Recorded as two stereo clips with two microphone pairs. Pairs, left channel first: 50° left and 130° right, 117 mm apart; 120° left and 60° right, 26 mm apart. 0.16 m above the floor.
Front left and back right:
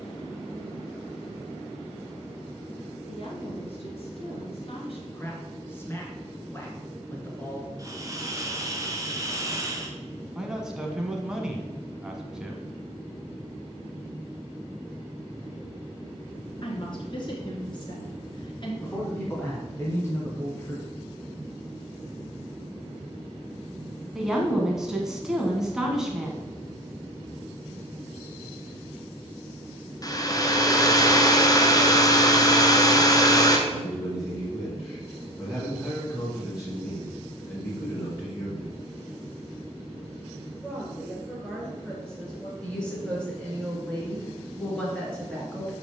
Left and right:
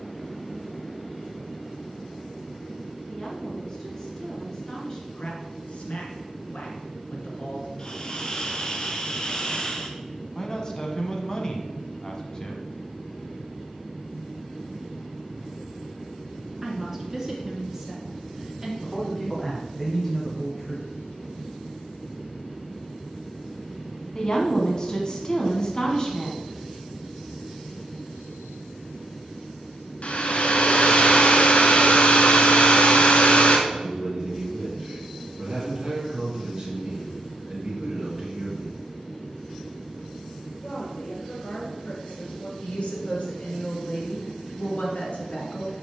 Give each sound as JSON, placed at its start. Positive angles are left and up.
{"t": 3.1, "sound": "a woman speaking", "azimuth_deg": 55, "distance_m": 2.0}
{"t": 5.1, "sound": "a man speaking", "azimuth_deg": 115, "distance_m": 1.9}
{"t": 7.8, "sound": "a hiss", "azimuth_deg": 175, "distance_m": 0.9}
{"t": 10.3, "sound": "a man speaking", "azimuth_deg": 150, "distance_m": 1.1}
{"t": 16.6, "sound": "a woman speaking", "azimuth_deg": 15, "distance_m": 1.8}
{"t": 18.8, "sound": "a man speaking", "azimuth_deg": 50, "distance_m": 1.4}
{"t": 24.1, "sound": "a woman speaking", "azimuth_deg": 150, "distance_m": 1.1}
{"t": 30.0, "sound": "a hair dryer", "azimuth_deg": 100, "distance_m": 0.9}
{"t": 33.7, "sound": "a man speaking", "azimuth_deg": 0, "distance_m": 1.9}
{"t": 40.6, "sound": "a woman speaking", "azimuth_deg": 135, "distance_m": 3.0}
{"t": 42.6, "sound": "a woman speaking", "azimuth_deg": 130, "distance_m": 2.5}